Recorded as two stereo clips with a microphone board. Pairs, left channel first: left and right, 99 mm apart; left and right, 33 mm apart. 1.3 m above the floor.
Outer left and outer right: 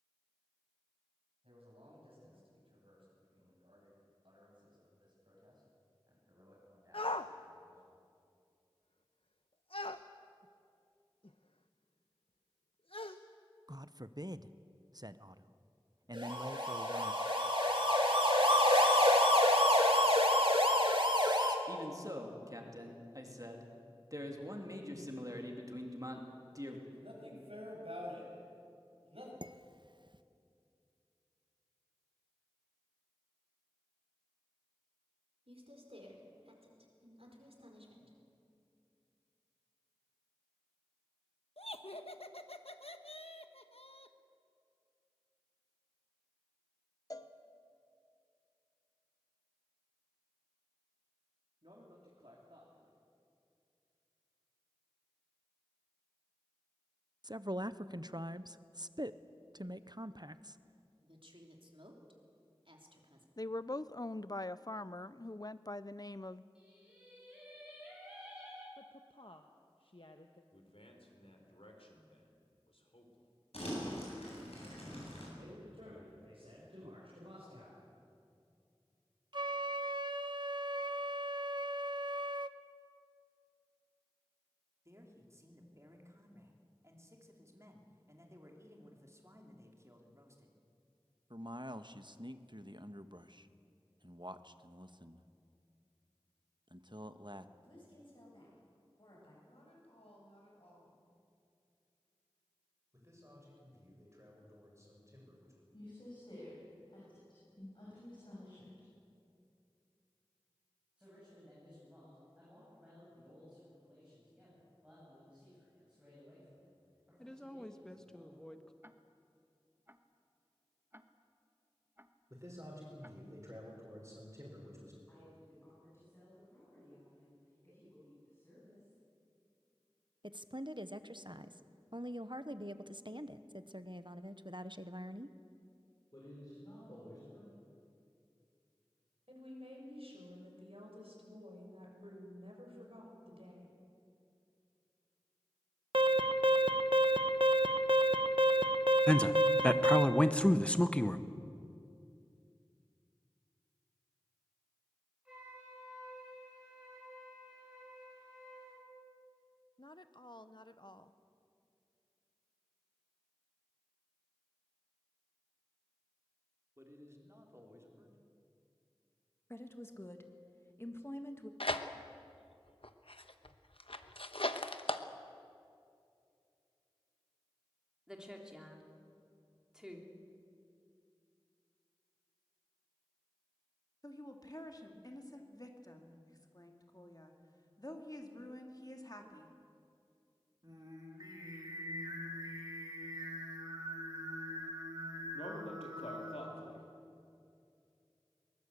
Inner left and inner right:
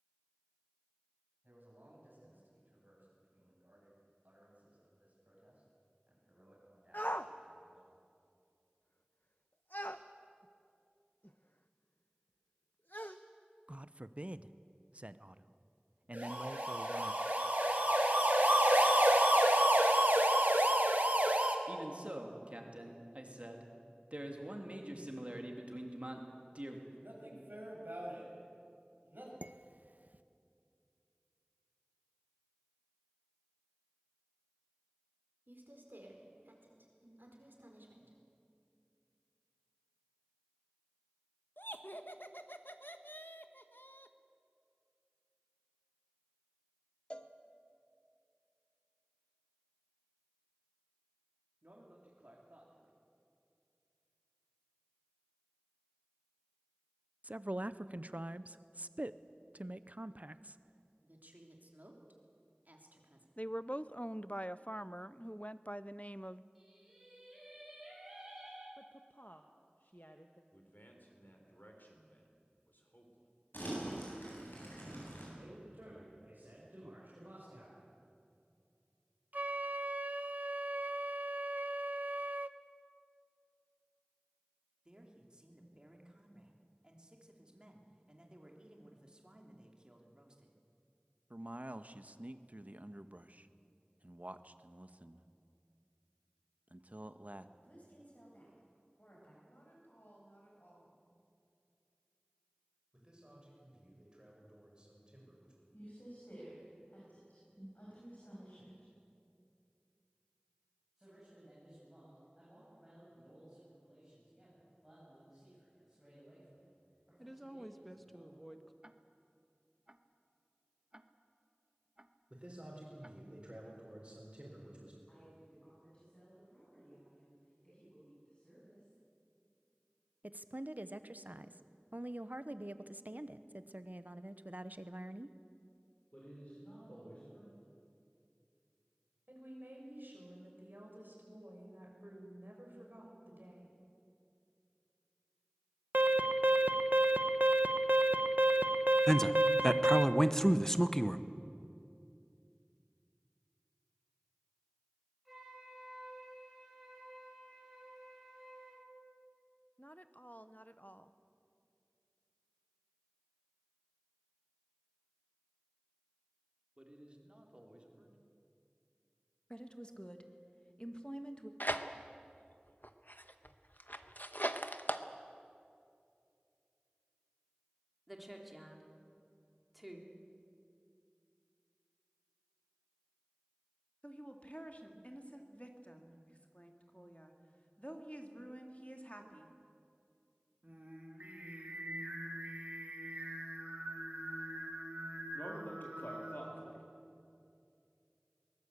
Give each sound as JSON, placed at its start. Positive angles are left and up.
{"t": 1.4, "sound": "a man speaking", "side_deg": -75, "distance_m": 10.0}
{"t": 6.9, "sound": "a shout", "side_deg": 70, "distance_m": 0.7}
{"t": 13.7, "sound": "a man speaking", "side_deg": -40, "distance_m": 0.6}
{"t": 16.1, "sound": "a siren", "side_deg": -55, "distance_m": 6.0}
{"t": 21.7, "sound": "a man speaking", "side_deg": -35, "distance_m": 3.0}
{"t": 26.9, "sound": "a man speaking", "side_deg": -75, "distance_m": 7.0}
{"t": 29.4, "sound": "dishes clattering", "side_deg": -50, "distance_m": 0.6}
{"t": 35.5, "sound": "a woman speaking", "side_deg": -80, "distance_m": 5.0}
{"t": 41.6, "sound": "laughter", "side_deg": 85, "distance_m": 1.4}
{"t": 47.1, "sound": "a cowbell", "side_deg": 35, "distance_m": 1.1}
{"t": 51.6, "sound": "a man speaking", "side_deg": -60, "distance_m": 2.5}
{"t": 57.2, "sound": "a woman speaking", "side_deg": -45, "distance_m": 0.7}
{"t": 61.0, "sound": "a woman speaking", "side_deg": -60, "distance_m": 3.0}
{"t": 63.4, "sound": "a woman speaking", "side_deg": 40, "distance_m": 0.5}
{"t": 66.5, "sound": "singing", "side_deg": -10, "distance_m": 9.0}
{"t": 68.8, "sound": "a woman speaking", "side_deg": 65, "distance_m": 1.0}
{"t": 70.5, "sound": "a man speaking", "side_deg": 70, "distance_m": 4.0}
{"t": 73.5, "sound": "crumpling", "side_deg": 85, "distance_m": 8.0}
{"t": 75.4, "sound": "a man speaking", "side_deg": -75, "distance_m": 5.5}
{"t": 79.3, "sound": "a flute", "side_deg": -50, "distance_m": 0.7}
{"t": 84.8, "sound": "a man speaking", "side_deg": -30, "distance_m": 3.0}
{"t": 91.3, "sound": "a man speaking", "side_deg": -50, "distance_m": 1.0}
{"t": 97.6, "sound": "a woman speaking", "side_deg": 60, "distance_m": 9.5}
{"t": 99.5, "sound": "a woman speaking", "side_deg": 85, "distance_m": 7.0}
{"t": 102.9, "sound": "a man speaking", "side_deg": -30, "distance_m": 7.5}
{"t": 105.7, "sound": "a woman speaking", "side_deg": 55, "distance_m": 6.5}
{"t": 111.0, "sound": "a man speaking", "side_deg": -10, "distance_m": 8.5}
{"t": 117.2, "sound": "a woman speaking", "side_deg": 5, "distance_m": 1.4}
{"t": 118.8, "sound": "ticking", "side_deg": -25, "distance_m": 1.0}
{"t": 122.3, "sound": "a man speaking", "side_deg": -35, "distance_m": 4.0}
{"t": 125.1, "sound": "a woman speaking", "side_deg": 25, "distance_m": 9.5}
{"t": 130.2, "sound": "a woman speaking", "side_deg": -55, "distance_m": 0.9}
{"t": 136.1, "sound": "a man speaking", "side_deg": 40, "distance_m": 5.5}
{"t": 139.3, "sound": "a woman speaking", "side_deg": -80, "distance_m": 6.0}
{"t": 145.9, "sound": "an alarm", "side_deg": -60, "distance_m": 1.1}
{"t": 149.1, "sound": "a man speaking", "side_deg": 10, "distance_m": 0.9}
{"t": 155.2, "sound": "a flute", "side_deg": -10, "distance_m": 8.5}
{"t": 159.8, "sound": "a woman speaking", "side_deg": 50, "distance_m": 0.9}
{"t": 166.8, "sound": "a man speaking", "side_deg": -30, "distance_m": 3.0}
{"t": 169.5, "sound": "a woman speaking", "side_deg": 25, "distance_m": 1.7}
{"t": 171.6, "sound": "tearing paper", "side_deg": 65, "distance_m": 0.9}
{"t": 178.1, "sound": "a woman speaking", "side_deg": -5, "distance_m": 3.0}
{"t": 184.0, "sound": "a woman speaking", "side_deg": 40, "distance_m": 2.5}
{"t": 190.6, "sound": "singing", "side_deg": -45, "distance_m": 4.5}
{"t": 195.3, "sound": "a man speaking", "side_deg": 85, "distance_m": 2.5}